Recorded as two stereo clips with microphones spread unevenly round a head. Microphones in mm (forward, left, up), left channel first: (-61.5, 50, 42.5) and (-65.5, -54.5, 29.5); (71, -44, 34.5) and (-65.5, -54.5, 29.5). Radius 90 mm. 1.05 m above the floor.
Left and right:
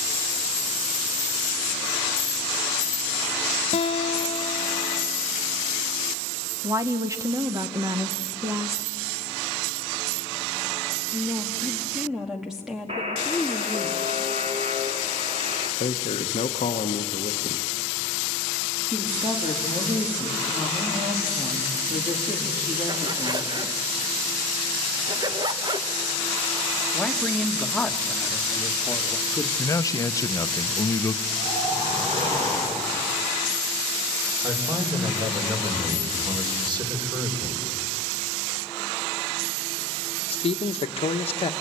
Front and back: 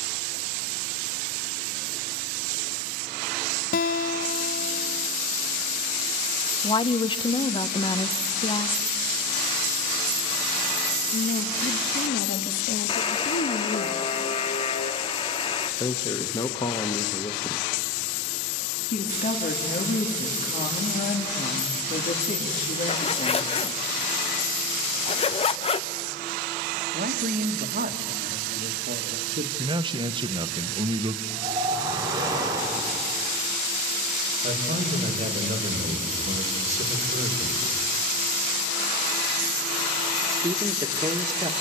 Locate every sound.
3.7 s a guitar: 40° left, 0.5 m
6.6 s a woman speaking: 45° right, 0.9 m
11.1 s a woman speaking: 5° right, 1.3 m
12.9 s a buzzer: 45° right, 2.0 m
15.8 s a man speaking: 65° left, 1.0 m
18.9 s a woman speaking: 25° right, 2.5 m
22.9 s a zipper: 45° right, 0.8 m
26.9 s a man speaking: 175° left, 1.5 m
29.6 s a man speaking: 145° left, 0.9 m
31.3 s a whoosh: 115° right, 5.5 m
34.4 s a man speaking: 140° right, 4.5 m
40.3 s a man speaking: 120° left, 1.0 m